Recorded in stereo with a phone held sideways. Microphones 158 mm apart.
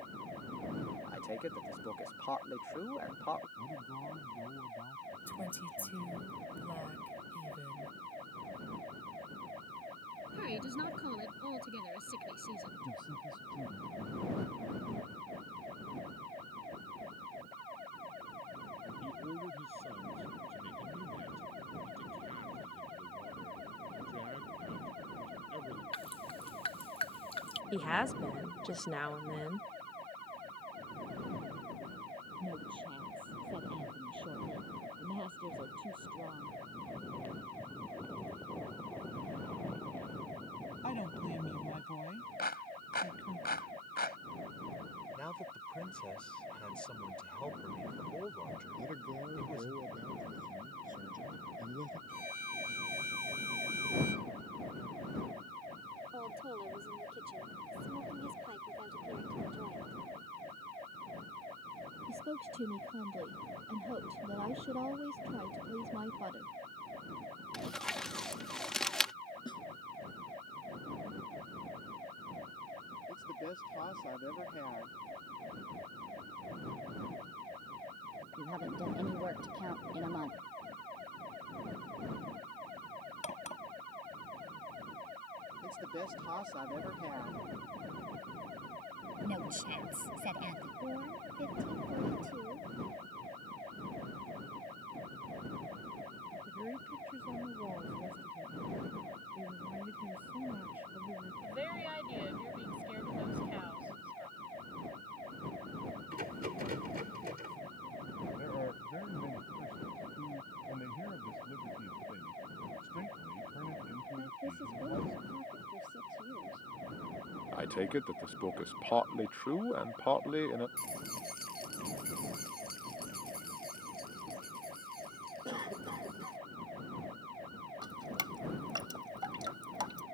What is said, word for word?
I take it that this book is partly true and part... twenty-two black even. Harry does not call it altogether a sickly season. He ordered his sons to make a new light to He has been, just now and then. No chance, said Anthony shortly. The masters are too strong. I don't blame you, my boy. Now that the princess had someone to help her leave the hole larger, let a guard go about with you, Sergeant, and let it... Old Toller was in the kitchen, smoking his pipe without appearing to enjoy it. He spoke to me kindly, and hoped that I should always try to please my father. It's the best house I've ever had. You haven't done any work to count in a month. It's the best house I've ever had. No chance, said Anthony. Born fifteen forty-two. The very pictures on the walls rested him. They reminded him so much of the river. The very idea of your being scared of those cows. There are very many persons who, when they hear of this liberty of faith, straightway turn it into a this is what has happened for six years. I take it that this book is partly true and partly in a...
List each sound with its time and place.
1.1 s a man speaking: 15° left (ahead or behind)
3.6 s a man speaking: 50° left (ahead or behind)
5.3 s a woman speaking: 10° left (ahead or behind)
10.3 s a woman speaking: 80° right
12.8 s a man speaking: 25° left (ahead or behind)
19.0 s a man speaking: 40° right (ahead or behind)
25.9 s dripping: 35° left (ahead or behind)
27.7 s a woman speaking: centre (ahead or behind)
32.4 s a woman speaking: 30° right (ahead or behind)
36.7 s snoring: 10° left (ahead or behind)
40.8 s a woman speaking: 50° left (ahead or behind)
42.4 s a clap: 80° left
45.1 s a man speaking: 5° left (ahead or behind)
48.8 s a man speaking: 55° right (ahead or behind)
52.1 s a violin: 60° left (ahead or behind)
56.1 s a woman speaking: 40° right (ahead or behind)
62.1 s a woman speaking: 40° right (ahead or behind)
67.5 s crumpling: 5° left (ahead or behind)
69.5 s a snare drum: 30° left (ahead or behind)
73.1 s a man speaking: 55° left (ahead or behind)
78.4 s a woman speaking: 25° right (ahead or behind)
83.2 s a crack: 45° left (ahead or behind)
85.6 s a man speaking: 30° right (ahead or behind)
89.2 s a woman speaking: 60° right (ahead or behind)
90.8 s a woman speaking: 55° right (ahead or behind)
96.5 s a woman speaking: 10° right (ahead or behind)
101.4 s a woman speaking: 10° right (ahead or behind)
106.1 s a rattle: 70° right (ahead or behind)
108.4 s a man speaking: 75° left (ahead or behind)
114.2 s a woman speaking: 50° right (ahead or behind)
117.5 s a man speaking: 10° left (ahead or behind)
120.8 s keys jangling: 70° left (ahead or behind)
125.5 s a cough: 30° right (ahead or behind)
127.8 s dripping: 25° right (ahead or behind)